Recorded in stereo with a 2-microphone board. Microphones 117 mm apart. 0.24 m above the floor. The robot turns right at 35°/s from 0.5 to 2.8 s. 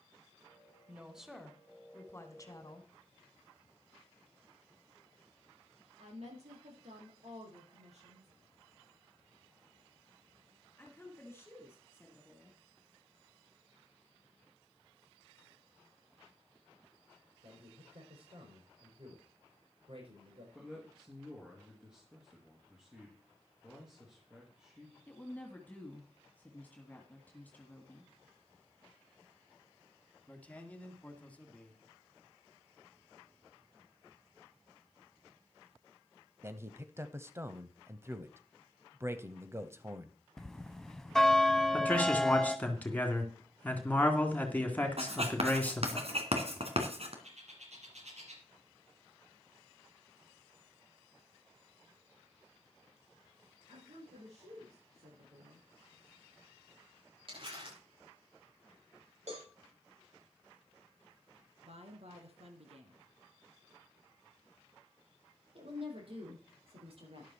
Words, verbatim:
"No, sir," replied the chattel. "I meant to have done all your commissions." "I come for the shoes," said the boy. Then he picked up a stone and threw it. Gradually the But that Signora had discussed it once, received, "Well, I suspect she..." "It will never do," said Mister Rattler to Mister Rogan. D'Artagnan and Porthos obeyed. Then he picked up a stone and threw it, breaking the goat's horn. Patricius watched them together and marveled at the effects of the grace of them. "I've come for the shoes," said the boy. By and by the fun began. "It will never do," said Mister Rattler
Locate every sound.
0.9 s a woman speaking: 15° right, 1.9 m; by 2.9 s 50° left, 1.9 m
6.0 s a woman speaking: 75° right (ahead or behind), 6.5 m
10.8 s a woman speaking: 20° left (ahead or behind), 4.5 m
17.4 s a man speaking: 60° right (ahead or behind), 8 m
20.6 s a man speaking: 5° right (ahead or behind), 4.5 m
25.1 s a woman speaking: 15° left (ahead or behind), 1.7 m
30.3 s a man speaking: 15° left (ahead or behind), 2 m
36.4 s a man speaking: 20° right (ahead or behind), 1.0 m
40.4 s a bell: 5° left (ahead or behind), 0.8 m
41.7 s a man speaking: 15° left (ahead or behind), 3 m
45.0 s writing: 60° right (ahead or behind), 3 m
47.2 s a bird: 80° right, 5 m
53.7 s a woman speaking: 70° right (ahead or behind), 6 m
57.3 s crumpling: 50° right (ahead or behind), 10 m
59.3 s a cowbell: 80° right, 7.5 m
61.6 s a woman speaking: 60° right (ahead or behind), 3 m
65.5 s a woman speaking: 55° right (ahead or behind), 6.5 m